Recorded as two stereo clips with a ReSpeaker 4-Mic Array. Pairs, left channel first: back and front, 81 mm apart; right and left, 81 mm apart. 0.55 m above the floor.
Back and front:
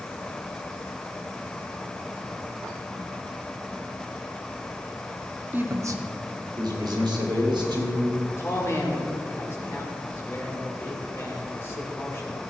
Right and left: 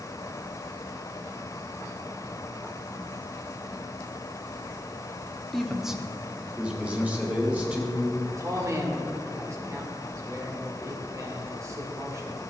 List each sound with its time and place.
5.5 s a man speaking: 10° right, 1.0 m; by 8.2 s 20° left, 4 m
8.3 s a man speaking: 130° left, 2 m